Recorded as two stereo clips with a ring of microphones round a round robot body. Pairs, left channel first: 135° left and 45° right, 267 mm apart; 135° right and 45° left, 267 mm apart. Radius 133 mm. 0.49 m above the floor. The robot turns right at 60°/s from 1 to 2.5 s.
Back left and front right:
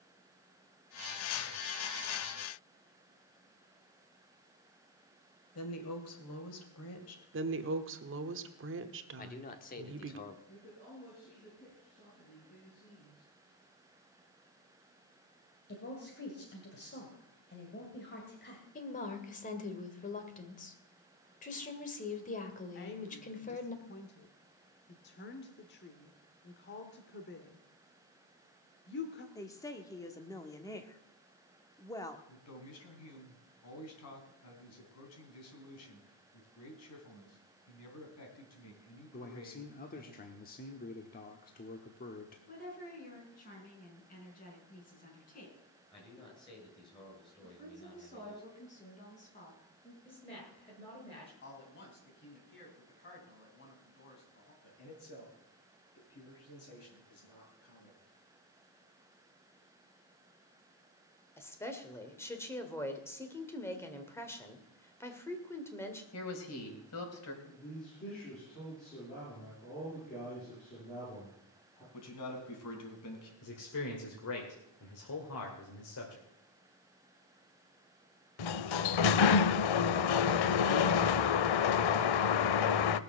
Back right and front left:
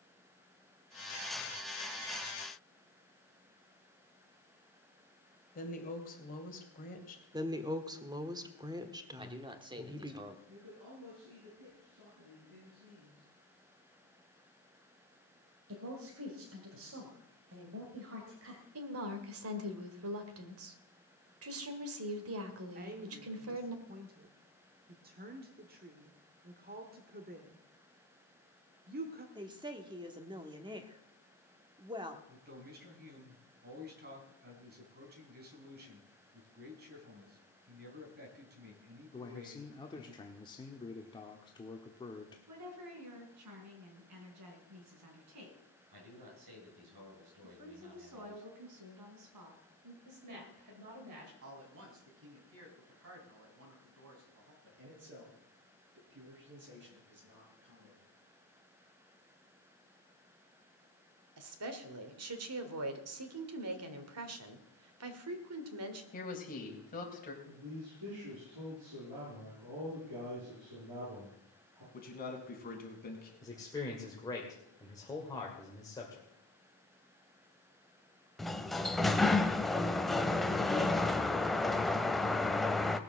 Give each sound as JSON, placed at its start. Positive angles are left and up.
{"t": 5.5, "sound": "a woman speaking", "azimuth_deg": 165, "distance_m": 2.5}
{"t": 7.3, "sound": "a woman speaking", "azimuth_deg": -25, "distance_m": 1.1}
{"t": 9.2, "sound": "a man speaking", "azimuth_deg": 105, "distance_m": 1.4}
{"t": 10.5, "sound": "a man speaking", "azimuth_deg": 75, "distance_m": 8.5}
{"t": 15.7, "sound": "a woman speaking", "azimuth_deg": 85, "distance_m": 2.5}
{"t": 18.8, "sound": "a woman speaking", "azimuth_deg": 75, "distance_m": 1.9}
{"t": 22.8, "sound": "a woman speaking", "azimuth_deg": 95, "distance_m": 1.2}
{"t": 29.4, "sound": "a woman speaking", "azimuth_deg": 80, "distance_m": 1.2}
{"t": 32.3, "sound": "a man speaking", "azimuth_deg": 100, "distance_m": 3.5}
{"t": 39.1, "sound": "a man speaking", "azimuth_deg": 165, "distance_m": 1.2}
{"t": 42.5, "sound": "a woman speaking", "azimuth_deg": 75, "distance_m": 5.0}
{"t": 45.9, "sound": "a man speaking", "azimuth_deg": 60, "distance_m": 7.0}
{"t": 47.4, "sound": "a woman speaking", "azimuth_deg": 70, "distance_m": 5.0}
{"t": 50.0, "sound": "a woman speaking", "azimuth_deg": 65, "distance_m": 8.5}
{"t": 51.4, "sound": "a man speaking", "azimuth_deg": 85, "distance_m": 5.0}
{"t": 54.6, "sound": "a man speaking", "azimuth_deg": 95, "distance_m": 8.0}
{"t": 61.4, "sound": "a woman speaking", "azimuth_deg": 55, "distance_m": 1.9}
{"t": 66.1, "sound": "a man speaking", "azimuth_deg": 165, "distance_m": 3.0}
{"t": 67.4, "sound": "a man speaking", "azimuth_deg": 70, "distance_m": 10.0}
{"t": 71.9, "sound": "a man speaking", "azimuth_deg": 165, "distance_m": 3.5}
{"t": 73.4, "sound": "a man speaking", "azimuth_deg": 150, "distance_m": 2.0}
{"t": 78.4, "sound": "a sliding door", "azimuth_deg": 135, "distance_m": 0.6}